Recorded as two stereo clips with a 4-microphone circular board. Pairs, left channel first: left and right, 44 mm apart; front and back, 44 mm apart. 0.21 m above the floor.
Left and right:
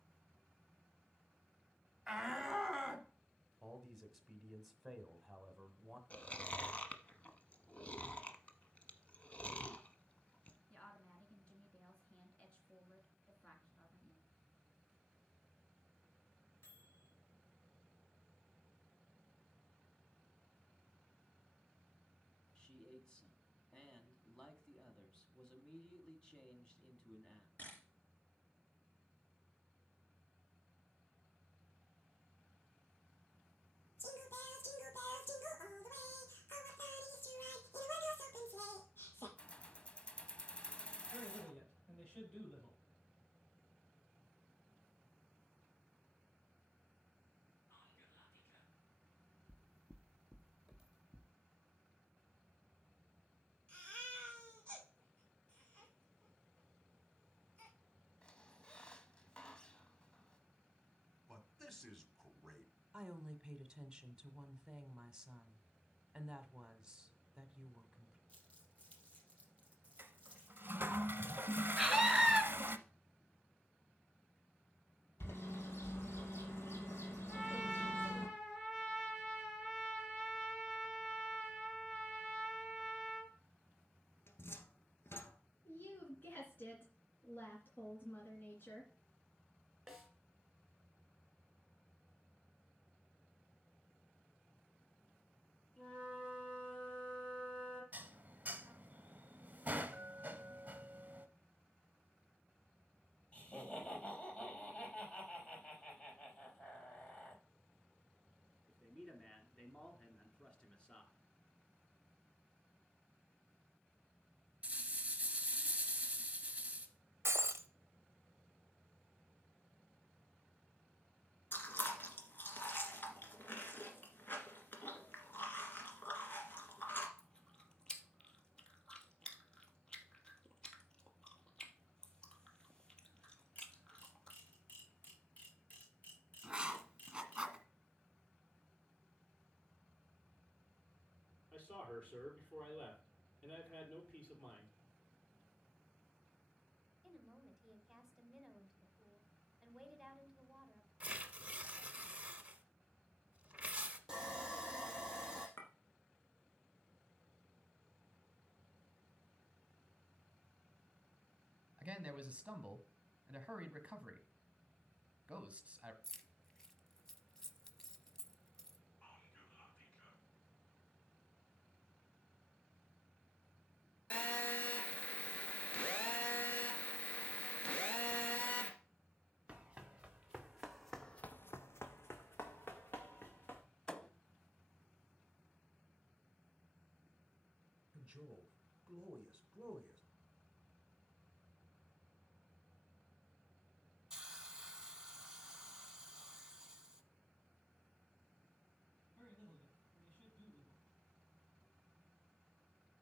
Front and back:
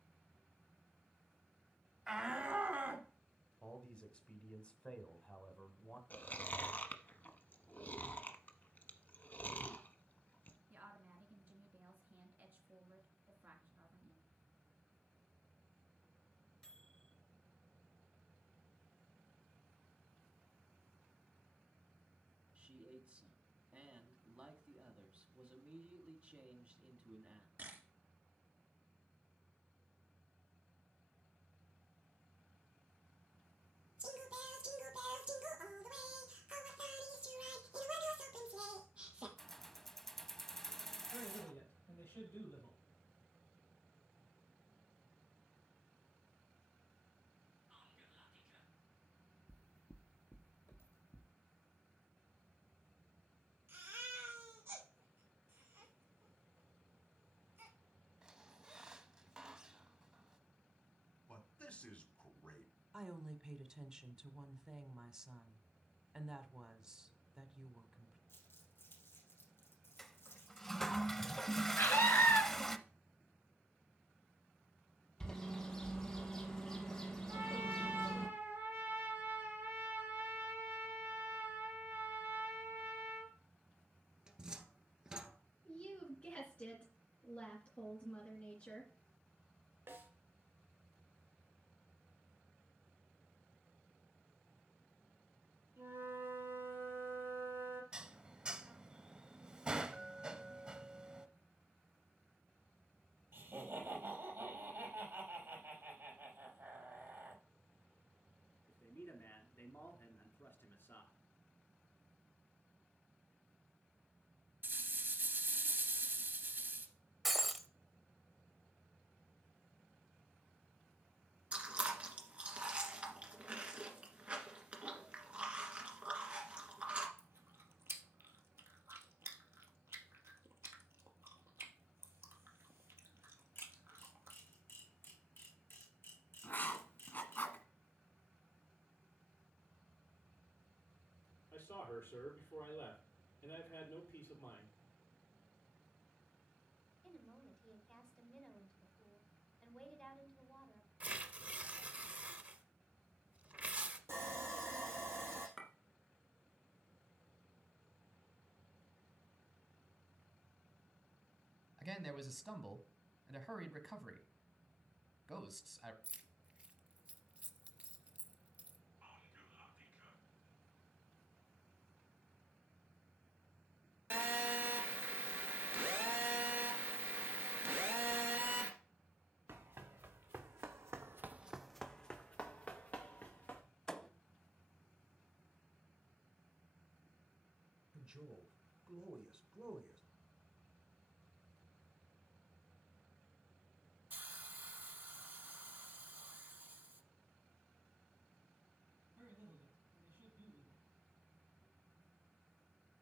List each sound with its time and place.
2.1 s a shout: 150° right, 1.4 m; by 3.1 s 175° left, 2 m
3.6 s a man speaking: 10° right, 1.6 m
6.1 s chewing: 40° left, 0.9 m
10.7 s a woman speaking: 145° left, 2.5 m
16.6 s a microwave: 75° left, 3.5 m
22.6 s a man speaking: 150° left, 1.6 m
27.6 s a camera shutter: 140° left, 4 m
34.0 s singing: 115° left, 2.0 m
39.4 s keys jangling: 75° left, 0.7 m
41.1 s a man speaking: 20° left, 4.5 m
47.7 s whispering: 120° left, 3 m
49.5 s footsteps: 20° left, 0.5 m; by 51.3 s 10° right, 1.8 m
53.7 s a baby crying: 150° left, 4.5 m
58.2 s a squeak: 130° left, 0.7 m
61.3 s a man speaking: 10° left, 1.4 m
62.9 s a woman speaking: 135° right, 1.0 m
68.3 s crumpling: 30° left, 3.5 m
70.0 s a toilet flushing: 85° right, 0.7 m
71.8 s a scream: 10° right, 2.5 m
75.2 s a bird: 75° left, 2.5 m
77.3 s a trumpet: 175° left, 4 m
84.3 s a cupboard door: 110° left, 1.2 m
85.7 s a woman speaking: 55° left, 2.5 m
89.9 s a snare drum: 175° right, 2.5 m
95.8 s a flute: 160° left, 4 m
97.9 s dishes clattering: 120° right, 0.9 m
103.3 s laughter: 150° left, 5 m
108.7 s a man speaking: 25° left, 2 m
114.6 s a rattle: 150° right, 1.3 m
117.2 s breaking glass: 95° right, 0.6 m
121.5 s chewing: 125° left, 1.8 m
127.2 s chewing: 160° left, 1.4 m
133.6 s a camera shutter: 30° left, 3.5 m
136.4 s writing: 25° right, 1.5 m
141.5 s a man speaking: 30° left, 4.5 m
147.0 s a woman speaking: 35° right, 1.3 m
151.0 s tearing paper: 140° right, 0.9 m
154.1 s sawing: 165° right, 3.5 m
155.6 s a clink: 85° left, 1.5 m
161.8 s a man speaking: 95° right, 1.2 m
166.0 s keys jangling: 160° left, 0.9 m
169.0 s whispering: 145° left, 2.5 m
174.1 s a phone buzzing: 145° left, 1.6 m
179.5 s running footsteps: 155° right, 2 m; by 183.6 s 50° left, 2.5 m
183.9 s a thud: 55° left, 0.7 m
187.9 s a man speaking: 155° right, 1.4 m
194.1 s a hiss: 160° right, 0.8 m
199.2 s a man speaking: 150° left, 5 m